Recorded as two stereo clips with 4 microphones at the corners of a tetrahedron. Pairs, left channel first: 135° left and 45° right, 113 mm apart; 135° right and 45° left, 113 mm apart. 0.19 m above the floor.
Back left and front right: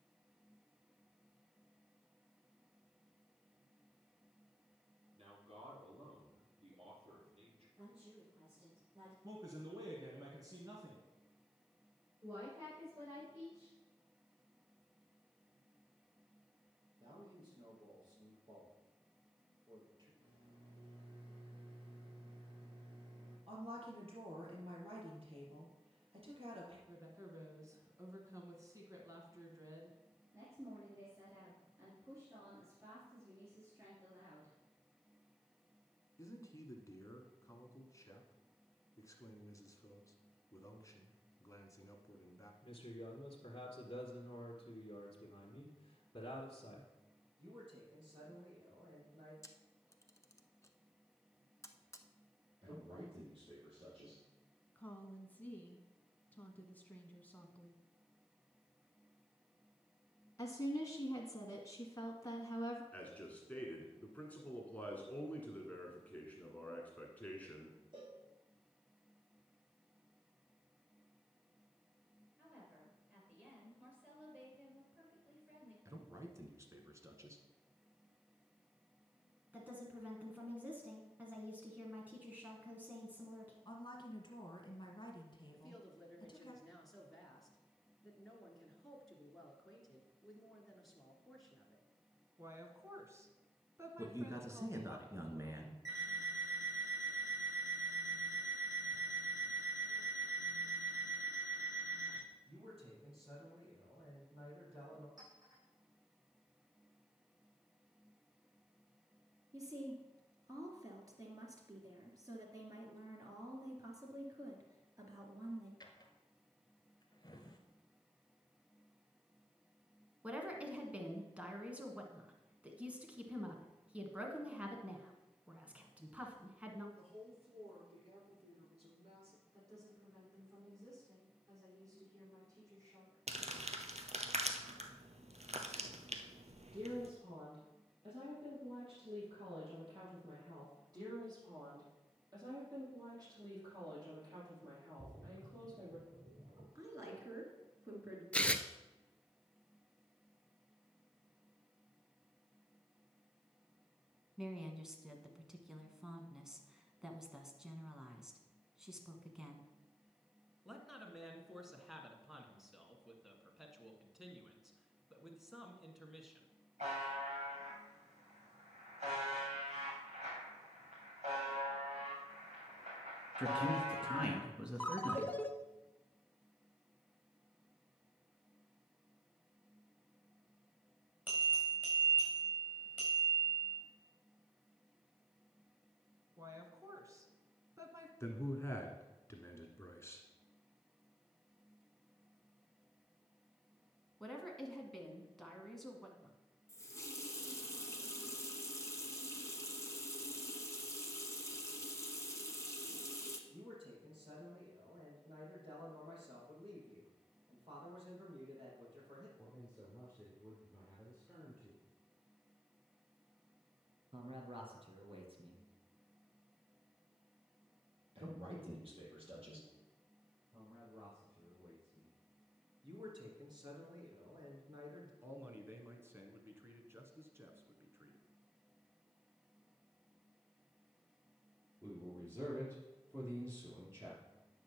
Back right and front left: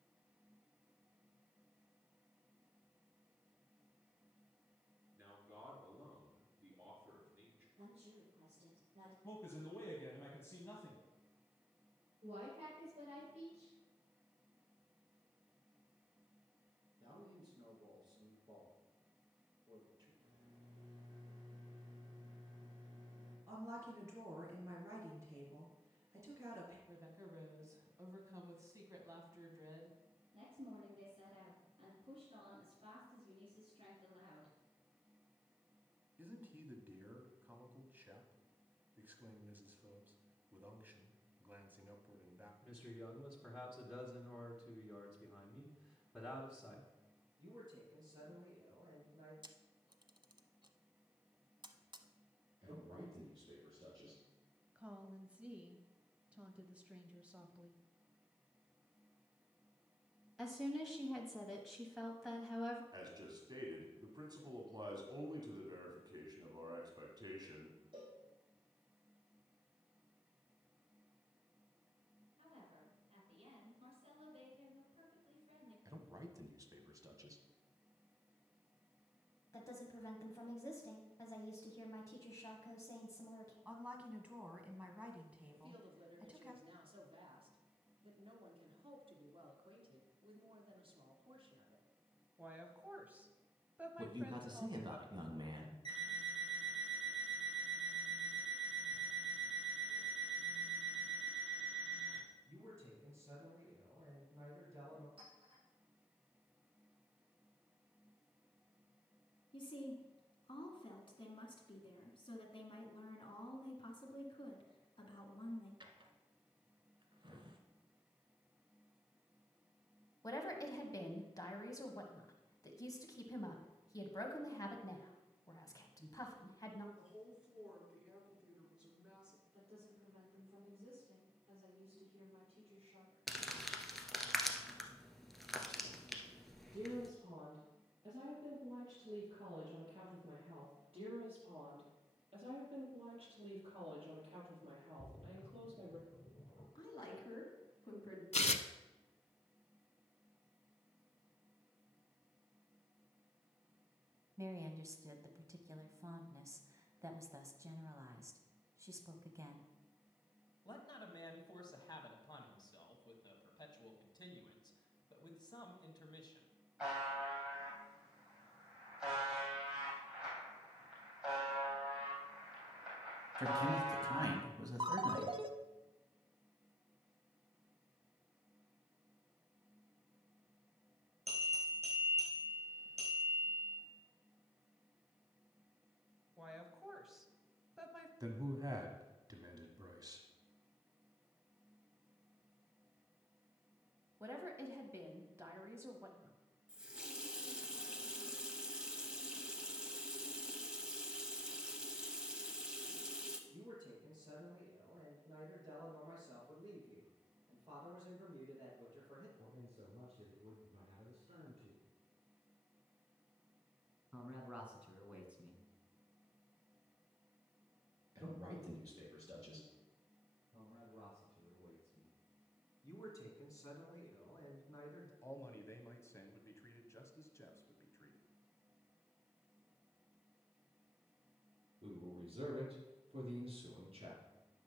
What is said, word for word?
Now God alone, the author of nature. Unsure requested that smoke is in the way again and I can see nothing. Why practice what I teach? Now you snowball soon fall for the truth. Unlocking a drawer in my writing table, I took out a Rebecca rose, overcome with secret laughter dread. Next morning they set out and pushed on as fast as Eunice's strength allowed. Isn't he the dear, comical chap? Exclaimed Missus Phillips, with unction, glancing upward and back. Mister Young was perhaps a dozen or two yards behind me, but out of sight. You were taken suddenly ill, and I... How right did you stay for such as... Call and see, taunted the stranger softly. As soon as she had said it, she felt that, however... As just stated, the principle applies only to the verification of our expectation. However, at the end, Marcella bade him a perfectly friendly... I don't write the newspapers, Duchess. That doesn't prevent them from existing, as I used to hear my teacher Charcot saying similar to... Unlocking a drawer in my writing table... The field of literature is now so vast that no one can hope to be well acquainted with more than a small portion of it. Why, of course. But what you got to say about it, young man? You were taken suddenly ill, and neither Della... You see, all felt they must be there so that they might learn all they possibly could about one thing. Whatever it had been, diaries or whatnot, that used to keep him up, he had broken the habit now, whereas Captain Puffin had not. The whole floor of the amphitheater was a massive... That doesn't prevent them from existing, as I used to hear my teacher shout. Dearest Pond, as I have been obliged to leave college on account of my health, dearest Pond, as I have been obliged to leave college on account of my health, I enclose my... I like her, whimpered... Mary understood the particular fondness that was thus generalized. She spoke again. Let not a man force a habit upon himself with a perpetual continuance, but with some intermission. For Kenneth the Kind was a third night. Why, of course. But my... Then who had? Demanded Bryce. Whatever it had been, diaries or whatnot. You were taken suddenly ill, and neither Della nor myself would leave you. And Father was in Bermuda that winter for hit. Or in so much that it would not have a stern to. Comrade Rossiter awaits me. I don't write the newspapers, Duchess. Comrade Rossiter awaits me. You were taken suddenly ill, and neither... All money they might send would be treated just as Jeff's would be treated. We will reserve it for the ensuing chapter.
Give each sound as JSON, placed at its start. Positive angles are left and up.
{"t": 5.2, "sound": "a man speaking", "azimuth_deg": -25, "distance_m": 4.0}
{"t": 7.8, "sound": "a woman speaking", "azimuth_deg": 30, "distance_m": 5.5}
{"t": 9.2, "sound": "a man speaking", "azimuth_deg": -80, "distance_m": 1.6}
{"t": 12.2, "sound": "a woman speaking", "azimuth_deg": 20, "distance_m": 5.5}
{"t": 17.0, "sound": "a man speaking", "azimuth_deg": 0, "distance_m": 4.0}
{"t": 20.2, "sound": "a microwave", "azimuth_deg": 0, "distance_m": 3.5}
{"t": 23.5, "sound": "a woman speaking", "azimuth_deg": -15, "distance_m": 3.5}
{"t": 26.9, "sound": "a woman speaking", "azimuth_deg": -5, "distance_m": 1.8}
{"t": 30.3, "sound": "a woman speaking", "azimuth_deg": 15, "distance_m": 3.5}
{"t": 36.2, "sound": "a man speaking", "azimuth_deg": 105, "distance_m": 1.3}
{"t": 42.6, "sound": "a man speaking", "azimuth_deg": 145, "distance_m": 1.4}
{"t": 47.4, "sound": "a man speaking", "azimuth_deg": -5, "distance_m": 4.5}
{"t": 49.4, "sound": "a camera shutter", "azimuth_deg": 80, "distance_m": 0.7}
{"t": 52.6, "sound": "a man speaking", "azimuth_deg": -10, "distance_m": 5.0}
{"t": 54.8, "sound": "a woman speaking", "azimuth_deg": 100, "distance_m": 1.0}
{"t": 60.4, "sound": "a woman speaking", "azimuth_deg": 135, "distance_m": 1.1}
{"t": 62.9, "sound": "a man speaking", "azimuth_deg": 65, "distance_m": 1.6}
{"t": 67.9, "sound": "a cowbell", "azimuth_deg": 0, "distance_m": 3.0}
{"t": 72.4, "sound": "a woman speaking", "azimuth_deg": 30, "distance_m": 3.5}
{"t": 75.8, "sound": "a man speaking", "azimuth_deg": 5, "distance_m": 1.3}
{"t": 79.5, "sound": "a woman speaking", "azimuth_deg": -105, "distance_m": 1.3}
{"t": 83.7, "sound": "a woman speaking", "azimuth_deg": 120, "distance_m": 1.7}
{"t": 85.5, "sound": "a woman speaking", "azimuth_deg": 50, "distance_m": 1.7}
{"t": 92.4, "sound": "a woman speaking", "azimuth_deg": -15, "distance_m": 1.1}
{"t": 94.0, "sound": "a man speaking", "azimuth_deg": 10, "distance_m": 1.6}
{"t": 95.8, "sound": "an alarm clock", "azimuth_deg": 15, "distance_m": 3.5}
{"t": 102.5, "sound": "a man speaking", "azimuth_deg": -15, "distance_m": 5.0}
{"t": 105.2, "sound": "a clink", "azimuth_deg": 10, "distance_m": 5.0}
{"t": 109.5, "sound": "a woman speaking", "azimuth_deg": -100, "distance_m": 2.0}
{"t": 115.8, "sound": "a drawer", "azimuth_deg": 85, "distance_m": 1.3}
{"t": 120.2, "sound": "a woman speaking", "azimuth_deg": -110, "distance_m": 1.4}
{"t": 127.0, "sound": "a woman speaking", "azimuth_deg": -35, "distance_m": 3.5}
{"t": 129.5, "sound": "a woman speaking", "azimuth_deg": 15, "distance_m": 5.5}
{"t": 133.3, "sound": "crumpling", "azimuth_deg": -45, "distance_m": 1.0}
{"t": 136.7, "sound": "a woman speaking", "azimuth_deg": -5, "distance_m": 4.5}
{"t": 140.9, "sound": "a woman speaking", "azimuth_deg": 10, "distance_m": 5.0}
{"t": 145.0, "sound": "a splash", "azimuth_deg": -95, "distance_m": 3.0}
{"t": 146.8, "sound": "a woman speaking", "azimuth_deg": -95, "distance_m": 2.5}
{"t": 148.3, "sound": "tearing paper", "azimuth_deg": -145, "distance_m": 0.5}
{"t": 154.4, "sound": "a woman speaking", "azimuth_deg": 35, "distance_m": 1.1}
{"t": 160.7, "sound": "a man speaking", "azimuth_deg": -130, "distance_m": 1.4}
{"t": 166.8, "sound": "a buzzer", "azimuth_deg": -35, "distance_m": 3.5}
{"t": 173.4, "sound": "a man speaking", "azimuth_deg": 30, "distance_m": 1.4}
{"t": 174.8, "sound": "a ringtone", "azimuth_deg": 65, "distance_m": 0.6}
{"t": 181.3, "sound": "a bell", "azimuth_deg": 30, "distance_m": 4.0}
{"t": 186.4, "sound": "a woman speaking", "azimuth_deg": -40, "distance_m": 1.1}
{"t": 188.2, "sound": "a man speaking", "azimuth_deg": 80, "distance_m": 1.2}
{"t": 194.2, "sound": "a woman speaking", "azimuth_deg": 50, "distance_m": 1.4}
{"t": 196.7, "sound": "a running tap", "azimuth_deg": 120, "distance_m": 1.0}
{"t": 203.5, "sound": "a man speaking", "azimuth_deg": -10, "distance_m": 4.5}
{"t": 209.4, "sound": "a man speaking", "azimuth_deg": 35, "distance_m": 2.5}
{"t": 214.1, "sound": "a man speaking", "azimuth_deg": -30, "distance_m": 2.5}
{"t": 218.2, "sound": "a man speaking", "azimuth_deg": -10, "distance_m": 4.5}
{"t": 220.5, "sound": "a man speaking", "azimuth_deg": 20, "distance_m": 4.5}
{"t": 222.8, "sound": "a man speaking", "azimuth_deg": -80, "distance_m": 2.5}
{"t": 225.2, "sound": "a man speaking", "azimuth_deg": -95, "distance_m": 1.1}
{"t": 231.8, "sound": "a man speaking", "azimuth_deg": 20, "distance_m": 3.5}